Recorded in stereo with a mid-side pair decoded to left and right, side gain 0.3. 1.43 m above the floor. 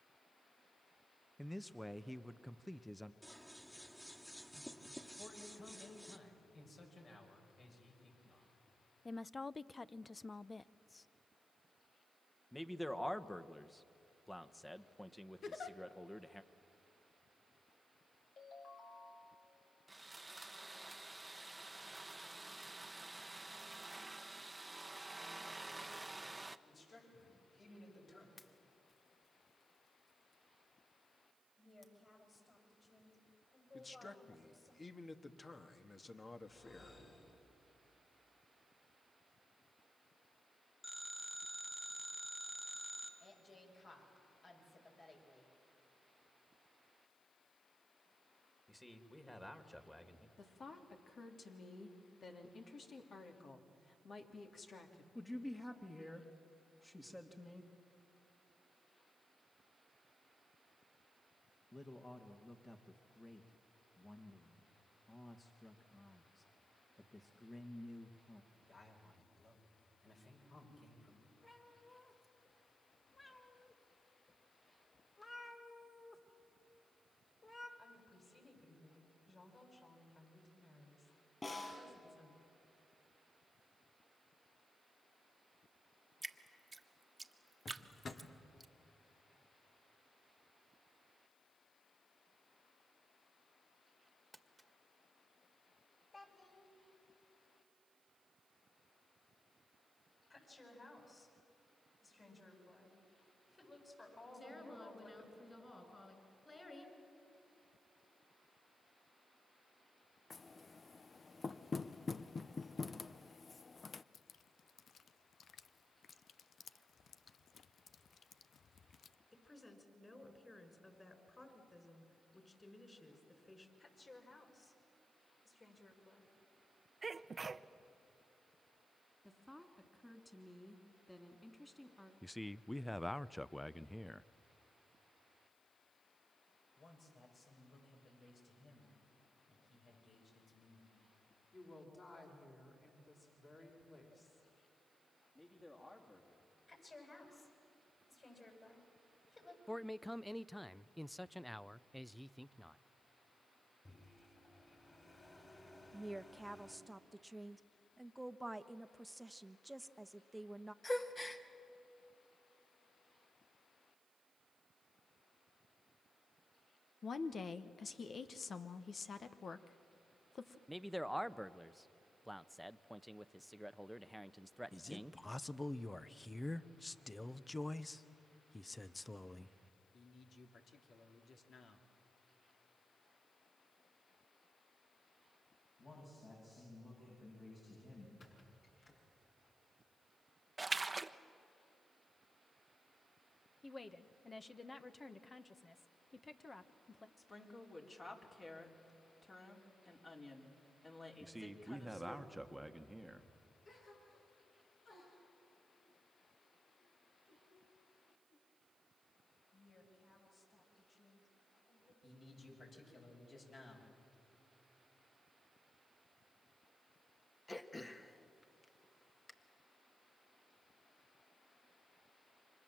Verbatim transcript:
In this way, he would complete his un- For it come any time, in such an hour as ye think not. They must all be cut into small bits. Maybe there are burglars, Blount said, pointing with his cigarette holder to Henry. Aiming at the turn. It struck me, even at the time, as an odd affair. Aunt Jane coughed unsympathetically. You see, we have our chuck wagon here. The thought occurred to me that an interesting article might be extracted. Would you be happy here? She said to me. Little Otto looked up with great, wondering, awe-struck eyes at this grim new home. Dialogue glowed, and a faint hum came from it. On the preceding evening, Jean Valjean had come to Paris. That's your house, the stranger replied. It looks for all Sarah the world went like out through the hall calling, Clary! It presents no appearance of that prototism which diminishes the facial. That's your house, the stranger replied. The thought occurred to me that an interesting art... You see, we have our chuck wagon here. Once that same look had been raised to him, and he had gauged its meaning. You will die here in this very place. Maybe there are burglars. That's your house, the stranger replied. For it may come any time, in such an hour, as ye think not. Mere cattle stop the trains and go by in a procession just as if they were not... One day, as he ate some while he sat at work, the... F- Maybe there are burglars, Blount said, pointing with his cigarette holder to Harrington's threatened king. Is it possible you are here still, Joyce? He said slowly. He needs you particularly just now. Once that same look had been raised to him. He waited, and as she did not return to consciousness, he picked her up and played. Sprinkle with chopped carrot, turnip, and onion, and lay a You see, we have our chuck wagon here. He needs you particularly just now.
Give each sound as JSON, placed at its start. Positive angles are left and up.
{"t": 1.4, "sound": "a man speaking", "azimuth_deg": 5, "distance_m": 0.9}
{"t": 3.2, "sound": "scissors", "azimuth_deg": 5, "distance_m": 2.0}
{"t": 5.2, "sound": "a man speaking", "azimuth_deg": 50, "distance_m": 6.0}
{"t": 9.1, "sound": "a woman speaking", "azimuth_deg": 30, "distance_m": 0.8}
{"t": 12.5, "sound": "a man speaking", "azimuth_deg": 5, "distance_m": 1.4}
{"t": 15.4, "sound": "a giggle", "azimuth_deg": 65, "distance_m": 1.4}
{"t": 18.4, "sound": "a ringtone", "azimuth_deg": 70, "distance_m": 5.5}
{"t": 19.9, "sound": "sawing", "azimuth_deg": -25, "distance_m": 1.1}
{"t": 26.7, "sound": "a man speaking", "azimuth_deg": 45, "distance_m": 9.0}
{"t": 28.4, "sound": "a pop", "azimuth_deg": 45, "distance_m": 2.5}
{"t": 31.6, "sound": "a woman speaking", "azimuth_deg": 35, "distance_m": 8.0}
{"t": 33.7, "sound": "a man speaking", "azimuth_deg": 35, "distance_m": 1.9}
{"t": 36.4, "sound": "a whoosh", "azimuth_deg": 45, "distance_m": 7.5}
{"t": 40.8, "sound": "a phone ringing", "azimuth_deg": 10, "distance_m": 3.0}
{"t": 43.2, "sound": "a woman speaking", "azimuth_deg": 50, "distance_m": 7.0}
{"t": 48.7, "sound": "a man speaking", "azimuth_deg": 10, "distance_m": 3.0}
{"t": 50.4, "sound": "a woman speaking", "azimuth_deg": 60, "distance_m": 3.0}
{"t": 55.1, "sound": "a man speaking", "azimuth_deg": 20, "distance_m": 2.5}
{"t": 61.7, "sound": "a man speaking", "azimuth_deg": 25, "distance_m": 2.0}
{"t": 68.5, "sound": "a man speaking", "azimuth_deg": 50, "distance_m": 6.5}
{"t": 71.4, "sound": "a cat meowing", "azimuth_deg": 35, "distance_m": 3.5}
{"t": 77.8, "sound": "a woman speaking", "azimuth_deg": 35, "distance_m": 7.5}
{"t": 81.4, "sound": "a snare drum", "azimuth_deg": 25, "distance_m": 7.5}
{"t": 86.2, "sound": "dripping", "azimuth_deg": -35, "distance_m": 1.4}
{"t": 87.7, "sound": "a drawer", "azimuth_deg": 55, "distance_m": 2.0}
{"t": 94.3, "sound": "crumpling", "azimuth_deg": -20, "distance_m": 1.8}
{"t": 96.1, "sound": "a child speaking", "azimuth_deg": 40, "distance_m": 5.5}
{"t": 100.3, "sound": "a woman speaking", "azimuth_deg": 35, "distance_m": 9.0}
{"t": 104.3, "sound": "a woman speaking", "azimuth_deg": 25, "distance_m": 6.5}
{"t": 110.3, "sound": "knocking", "azimuth_deg": 45, "distance_m": 0.8}
{"t": 114.1, "sound": "dripping", "azimuth_deg": 70, "distance_m": 0.6}
{"t": 119.3, "sound": "a woman speaking", "azimuth_deg": 25, "distance_m": 5.5}
{"t": 123.8, "sound": "a woman speaking", "azimuth_deg": 45, "distance_m": 6.0}
{"t": 127.0, "sound": "a sneeze", "azimuth_deg": -50, "distance_m": 0.9}
{"t": 129.2, "sound": "a woman speaking", "azimuth_deg": 10, "distance_m": 3.5}
{"t": 132.2, "sound": "a man speaking", "azimuth_deg": 10, "distance_m": 0.6}
{"t": 136.8, "sound": "a man speaking", "azimuth_deg": 65, "distance_m": 7.5}
{"t": 141.5, "sound": "a woman speaking", "azimuth_deg": 35, "distance_m": 5.0}
{"t": 145.3, "sound": "a man speaking", "azimuth_deg": 25, "distance_m": 3.0}
{"t": 146.7, "sound": "a woman speaking", "azimuth_deg": 35, "distance_m": 8.5}
{"t": 149.7, "sound": "a man speaking", "azimuth_deg": 0, "distance_m": 0.6}
{"t": 153.8, "sound": "a microwave", "azimuth_deg": 25, "distance_m": 5.0}
{"t": 155.9, "sound": "a woman speaking", "azimuth_deg": -20, "distance_m": 1.2}
{"t": 160.8, "sound": "a gasp", "azimuth_deg": 30, "distance_m": 2.0}
{"t": 167.0, "sound": "a woman speaking", "azimuth_deg": 55, "distance_m": 1.1}
{"t": 170.7, "sound": "a man speaking", "azimuth_deg": -5, "distance_m": 0.9}
{"t": 174.7, "sound": "a man speaking", "azimuth_deg": 20, "distance_m": 1.1}
{"t": 179.9, "sound": "a man speaking", "azimuth_deg": 65, "distance_m": 2.5}
{"t": 185.8, "sound": "a man speaking", "azimuth_deg": 55, "distance_m": 8.5}
{"t": 188.2, "sound": "a squeak", "azimuth_deg": 60, "distance_m": 5.5}
{"t": 190.6, "sound": "a splash", "azimuth_deg": -35, "distance_m": 1.1}
{"t": 193.6, "sound": "a woman speaking", "azimuth_deg": 35, "distance_m": 1.4}
{"t": 197.2, "sound": "a woman speaking", "azimuth_deg": 40, "distance_m": 4.5}
{"t": 201.2, "sound": "a man speaking", "azimuth_deg": -15, "distance_m": 1.5}
{"t": 203.7, "sound": "a gasp", "azimuth_deg": 65, "distance_m": 6.5}
{"t": 209.5, "sound": "a woman speaking", "azimuth_deg": 60, "distance_m": 8.0}
{"t": 212.0, "sound": "a man speaking", "azimuth_deg": 50, "distance_m": 8.5}
{"t": 217.5, "sound": "throat clearing", "azimuth_deg": 25, "distance_m": 1.8}